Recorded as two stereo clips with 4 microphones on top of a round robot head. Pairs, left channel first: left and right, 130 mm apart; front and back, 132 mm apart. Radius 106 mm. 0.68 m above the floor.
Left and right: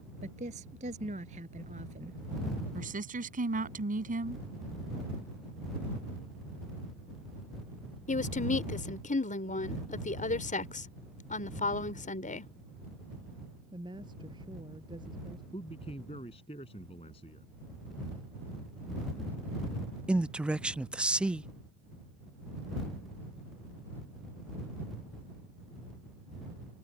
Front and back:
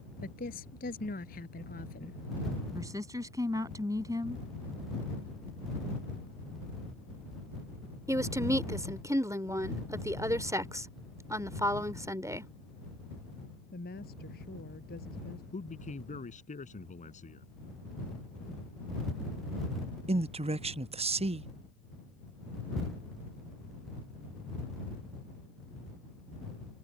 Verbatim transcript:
but this does not happen often. Her sisters came out to meet him. He was to meet this enkindling one of the other sex on the following Sunday. The master sure does his best. Food became very scarce in Valencia. In the direction of the sea.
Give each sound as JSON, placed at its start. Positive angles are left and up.
{"t": 0.2, "sound": "a woman speaking", "azimuth_deg": -40}
{"t": 2.8, "sound": "a woman speaking", "azimuth_deg": -110}
{"t": 8.1, "sound": "a woman speaking", "azimuth_deg": 110}
{"t": 13.7, "sound": "a woman speaking", "azimuth_deg": -25}
{"t": 15.5, "sound": "a man speaking", "azimuth_deg": 30}
{"t": 20.1, "sound": "a man speaking", "azimuth_deg": -170}